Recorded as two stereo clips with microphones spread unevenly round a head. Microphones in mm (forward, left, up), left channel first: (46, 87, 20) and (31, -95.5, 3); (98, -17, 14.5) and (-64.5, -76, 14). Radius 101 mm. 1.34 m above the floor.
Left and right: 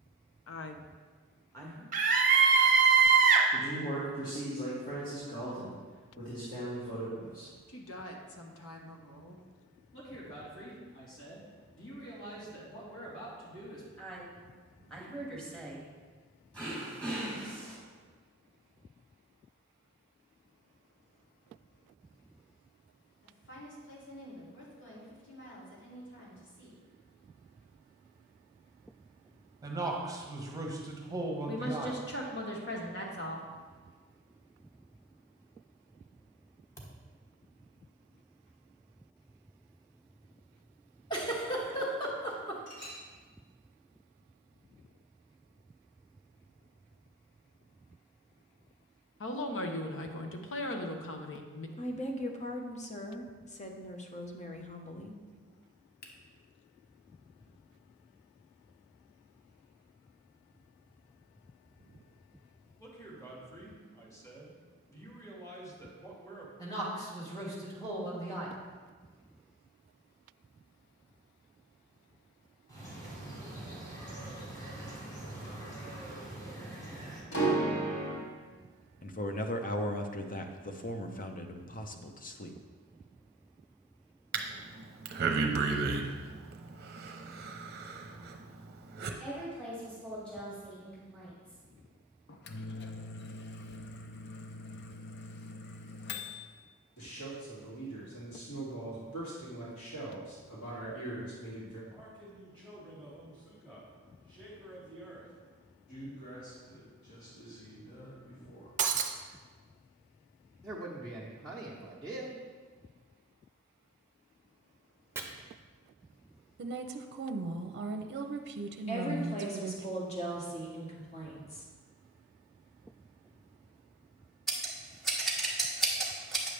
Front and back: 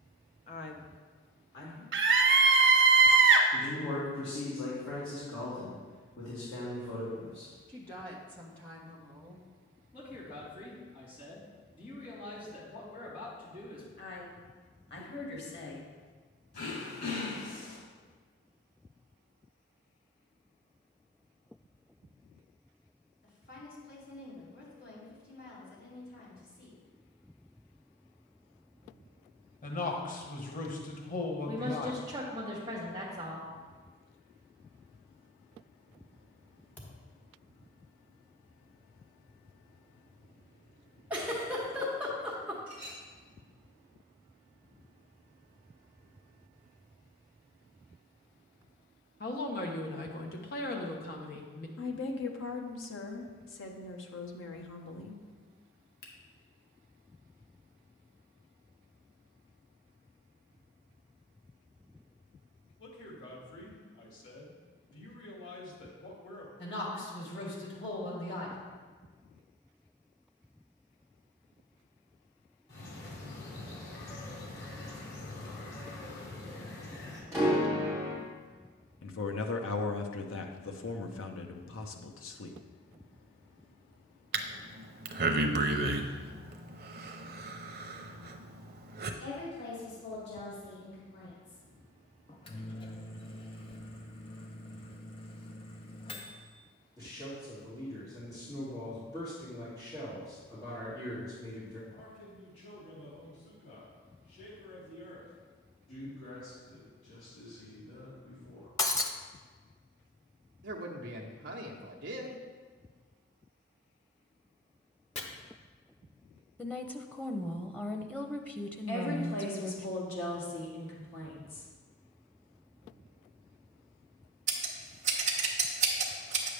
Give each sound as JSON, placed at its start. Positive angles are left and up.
{"t": 0.5, "sound": "a woman speaking", "azimuth_deg": 85, "distance_m": 0.8}
{"t": 1.9, "sound": "a scream", "azimuth_deg": -150, "distance_m": 1.0}
{"t": 3.5, "sound": "a man speaking", "azimuth_deg": 40, "distance_m": 2.5}
{"t": 7.7, "sound": "a woman speaking", "azimuth_deg": 105, "distance_m": 1.1}
{"t": 9.9, "sound": "a man speaking", "azimuth_deg": 75, "distance_m": 3.5}
{"t": 14.0, "sound": "a woman speaking", "azimuth_deg": 0, "distance_m": 2.0}
{"t": 16.5, "sound": "throat clearing", "azimuth_deg": 5, "distance_m": 4.0}
{"t": 23.2, "sound": "a woman speaking", "azimuth_deg": 70, "distance_m": 2.5}
{"t": 29.6, "sound": "a man speaking", "azimuth_deg": -20, "distance_m": 1.0}
{"t": 31.5, "sound": "a woman speaking", "azimuth_deg": 125, "distance_m": 1.3}
{"t": 36.8, "sound": "a thud", "azimuth_deg": 85, "distance_m": 0.9}
{"t": 41.1, "sound": "a giggle", "azimuth_deg": 125, "distance_m": 1.0}
{"t": 42.7, "sound": "a clink", "azimuth_deg": 115, "distance_m": 2.5}
{"t": 49.2, "sound": "a woman speaking", "azimuth_deg": 70, "distance_m": 1.0}
{"t": 51.8, "sound": "a woman speaking", "azimuth_deg": 30, "distance_m": 1.0}
{"t": 56.0, "sound": "a finger snap", "azimuth_deg": 60, "distance_m": 1.0}
{"t": 62.8, "sound": "a man speaking", "azimuth_deg": 10, "distance_m": 2.0}
{"t": 66.6, "sound": "a man speaking", "azimuth_deg": 15, "distance_m": 3.0}
{"t": 72.7, "sound": "a bird", "azimuth_deg": 20, "distance_m": 2.5}
{"t": 77.3, "sound": "a piano", "azimuth_deg": 110, "distance_m": 3.0}
{"t": 79.0, "sound": "a man speaking", "azimuth_deg": 40, "distance_m": 0.8}
{"t": 84.3, "sound": "breathing", "azimuth_deg": -130, "distance_m": 0.7}
{"t": 89.2, "sound": "a woman speaking", "azimuth_deg": 0, "distance_m": 2.5}
{"t": 92.3, "sound": "a microwave", "azimuth_deg": 85, "distance_m": 0.5}
{"t": 97.0, "sound": "a man speaking", "azimuth_deg": 95, "distance_m": 2.5}
{"t": 101.9, "sound": "a man speaking", "azimuth_deg": 5, "distance_m": 3.5}
{"t": 105.9, "sound": "a man speaking", "azimuth_deg": 55, "distance_m": 3.5}
{"t": 108.8, "sound": "breaking glass", "azimuth_deg": -50, "distance_m": 0.7}
{"t": 110.6, "sound": "a man speaking", "azimuth_deg": 170, "distance_m": 0.9}
{"t": 115.2, "sound": "chopping", "azimuth_deg": -15, "distance_m": 0.9}
{"t": 116.6, "sound": "a woman speaking", "azimuth_deg": -60, "distance_m": 0.6}
{"t": 118.9, "sound": "a woman speaking", "azimuth_deg": 30, "distance_m": 2.0}
{"t": 124.5, "sound": "scissors", "azimuth_deg": 165, "distance_m": 0.8}